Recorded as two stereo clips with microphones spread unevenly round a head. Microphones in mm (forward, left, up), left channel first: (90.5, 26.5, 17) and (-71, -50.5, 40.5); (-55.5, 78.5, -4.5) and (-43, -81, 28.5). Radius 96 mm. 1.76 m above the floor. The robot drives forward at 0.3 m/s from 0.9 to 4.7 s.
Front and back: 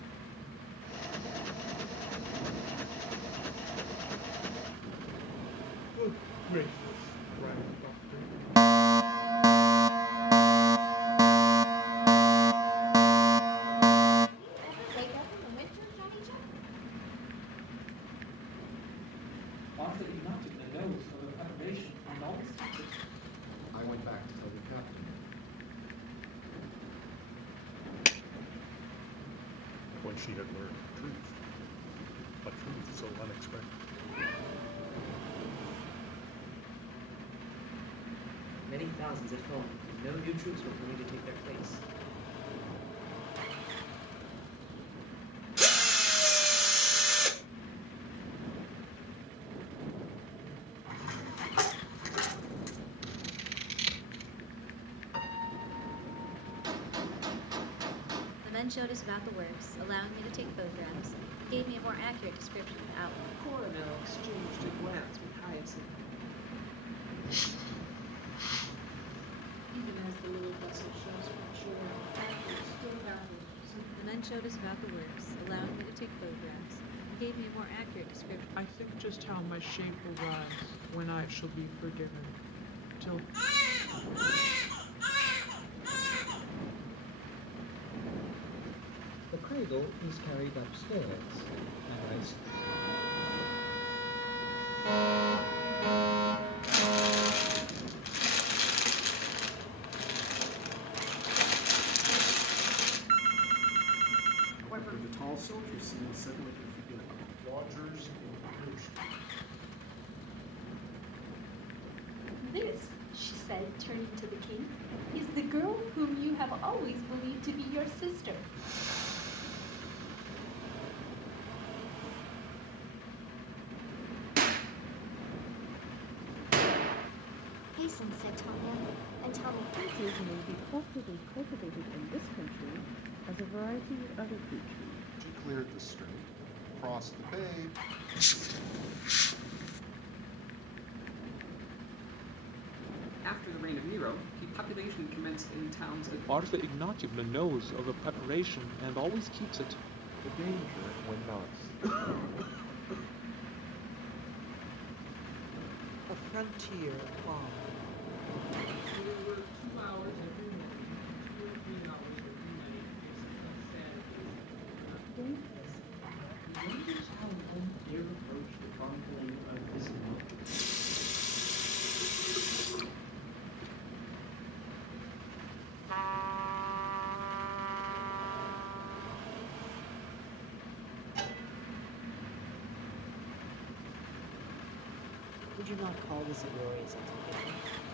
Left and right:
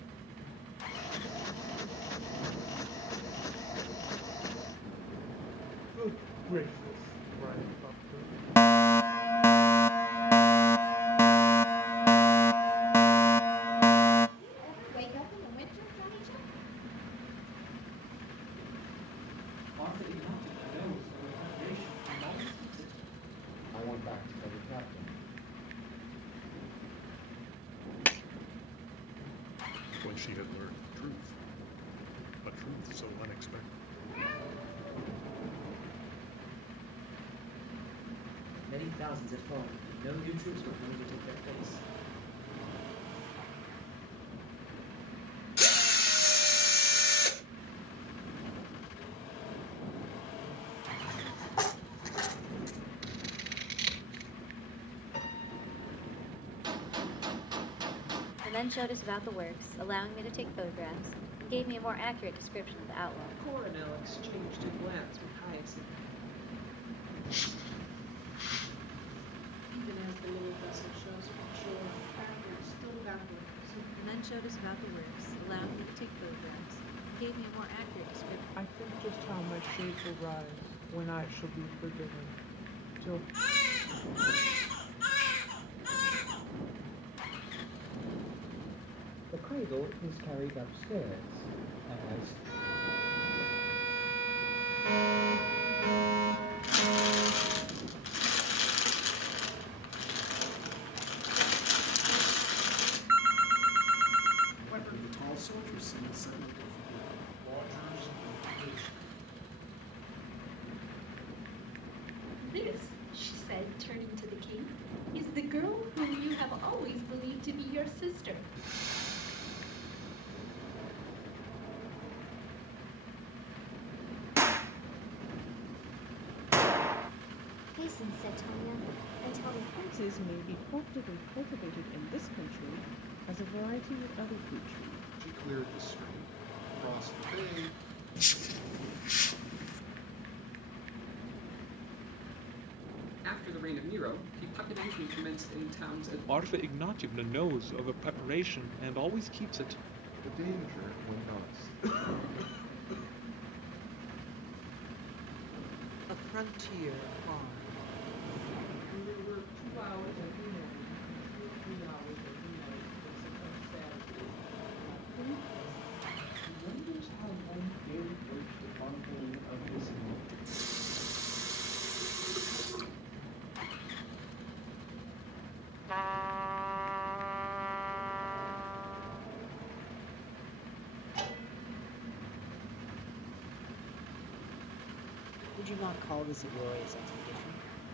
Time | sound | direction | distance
5.9 | a man speaking | 10° right | 1.4 m
8.6 | a fire alarm | 135° left | 0.5 m
14.4 | a woman speaking | 50° left | 7.5 m
19.8 | a man speaking | 45° right | 9 m
23.7 | a man speaking | 25° left | 2.5 m
28.1 | a clap | straight ahead | 0.6 m
29.9 | a man speaking | 105° left | 1.4 m
34.0 | a cat meowing | 35° left | 5 m
38.7 | a man speaking | 70° right | 6.5 m
45.6 | a drill | 120° left | 1.5 m
50.9 | a dropped coin | 20° left | 7 m
53.0 | scissors | 100° right | 3.5 m
55.1 | a piano | 40° left | 9.5 m
56.6 | a gunshot | 110° right | 0.9 m
58.4 | a woman speaking | straight behind | 1.6 m
63.4 | a woman speaking | 80° right | 5 m
67.2 | a whoosh | 100° left | 6.5 m
69.7 | a woman speaking | 100° right | 5.5 m
74.0 | a woman speaking | 70° left | 0.8 m
78.6 | a woman speaking | 10° left | 1.3 m
83.3 | a baby crying | 65° left | 5.5 m
89.3 | a man speaking | 5° right | 1.2 m
92.4 | a violin | 50° right | 9.5 m
94.8 | a fire alarm | 95° right | 9.5 m
96.6 | crumpling | 70° left | 3 m
103.1 | a phone ringing | 140° right | 0.9 m
104.6 | a man speaking | 105° left | 3 m
107.4 | a man speaking | 85° right | 6 m
112.4 | a woman speaking | 85° right | 4.5 m
118.6 | breathing | 85° right | 3.5 m
124.4 | a gunshot | 145° right | 0.8 m
127.8 | a woman speaking | 40° left | 1.4 m
129.8 | a woman speaking | 110° left | 0.6 m
135.2 | a man speaking | 85° right | 2.5 m
138.2 | a whoosh | 50° left | 0.7 m
143.2 | a man speaking | 55° right | 4.5 m
146.3 | a man speaking | 100° right | 0.6 m
150.2 | a man speaking | 75° right | 1.3 m
151.8 | a cough | 110° left | 2 m
156.1 | a woman speaking | 100° right | 1.0 m
158.9 | a woman speaking | 10° left | 7 m
165.1 | a woman speaking | 80° left | 7 m
166.5 | a woman speaking | 35° left | 3.5 m
170.3 | a running tap | 25° right | 1.4 m
175.9 | a trumpet | 170° right | 1.4 m
181.2 | a bell | 125° right | 3.5 m
185.6 | a man speaking | 150° left | 1.1 m